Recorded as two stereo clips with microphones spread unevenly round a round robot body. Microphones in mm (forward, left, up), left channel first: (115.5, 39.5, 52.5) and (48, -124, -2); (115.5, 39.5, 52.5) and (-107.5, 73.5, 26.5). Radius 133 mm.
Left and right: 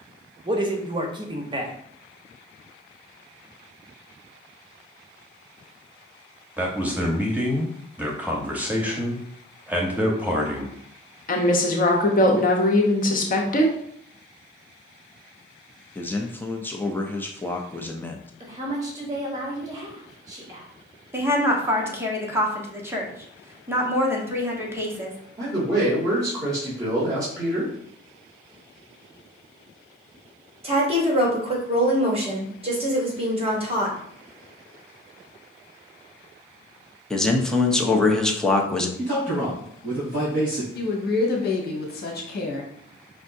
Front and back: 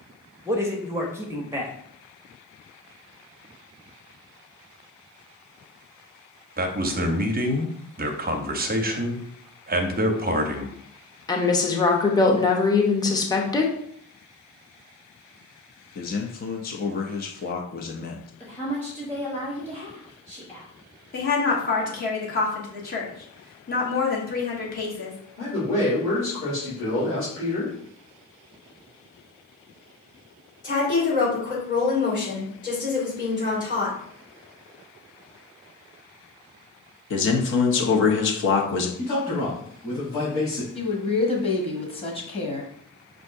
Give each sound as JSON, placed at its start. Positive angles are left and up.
{"t": 0.5, "sound": "a man speaking", "azimuth_deg": -125, "distance_m": 0.7}
{"t": 6.6, "sound": "a man speaking", "azimuth_deg": -175, "distance_m": 0.7}
{"t": 11.3, "sound": "a woman speaking", "azimuth_deg": 60, "distance_m": 0.9}
{"t": 15.9, "sound": "a man speaking", "azimuth_deg": -30, "distance_m": 0.6}
{"t": 18.4, "sound": "a woman speaking", "azimuth_deg": -95, "distance_m": 1.2}
{"t": 21.1, "sound": "a woman speaking", "azimuth_deg": -55, "distance_m": 1.3}
{"t": 25.4, "sound": "a man speaking", "azimuth_deg": -50, "distance_m": 2.5}
{"t": 30.6, "sound": "a woman speaking", "azimuth_deg": -70, "distance_m": 2.0}
{"t": 37.1, "sound": "a man speaking", "azimuth_deg": -35, "distance_m": 0.9}
{"t": 39.0, "sound": "a man speaking", "azimuth_deg": -80, "distance_m": 2.5}
{"t": 40.8, "sound": "a woman speaking", "azimuth_deg": 50, "distance_m": 1.4}